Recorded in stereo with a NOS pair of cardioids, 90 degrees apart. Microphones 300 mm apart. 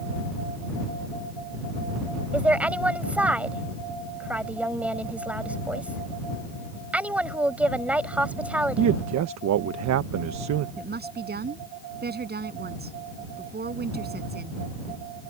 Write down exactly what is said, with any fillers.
"Is there anyone inside?" cried the young man in his loudest voice. "Anyone who will give a night hospitality?" He had guessed what would happen as soon. It must be done. Better done at once, before winter sets in.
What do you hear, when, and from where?
2.3 s a woman speaking: 5° right
8.8 s a man speaking: 65° right
10.8 s a woman speaking: 35° right